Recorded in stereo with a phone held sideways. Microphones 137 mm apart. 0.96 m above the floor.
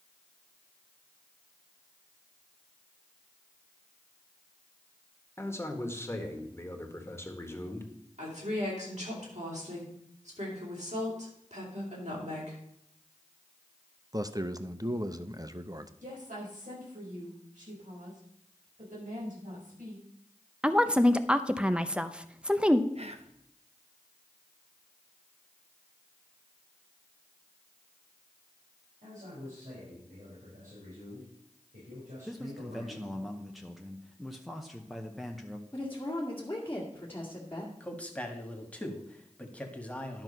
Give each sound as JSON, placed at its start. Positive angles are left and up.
{"t": 5.4, "sound": "a man speaking", "side_deg": 20, "distance_m": 1.5}
{"t": 8.2, "sound": "a woman speaking", "side_deg": -65, "distance_m": 3.5}
{"t": 14.1, "sound": "a man speaking", "side_deg": -30, "distance_m": 0.6}
{"t": 16.0, "sound": "a woman speaking", "side_deg": -80, "distance_m": 5.0}
{"t": 20.6, "sound": "a woman speaking", "side_deg": -5, "distance_m": 0.6}
{"t": 22.9, "sound": "whispering", "side_deg": -50, "distance_m": 1.0}
{"t": 29.0, "sound": "a man speaking", "side_deg": -80, "distance_m": 5.0}
{"t": 32.3, "sound": "a man speaking", "side_deg": 0, "distance_m": 0.9}
{"t": 35.7, "sound": "a woman speaking", "side_deg": 15, "distance_m": 1.9}
{"t": 37.8, "sound": "a man speaking", "side_deg": 10, "distance_m": 1.6}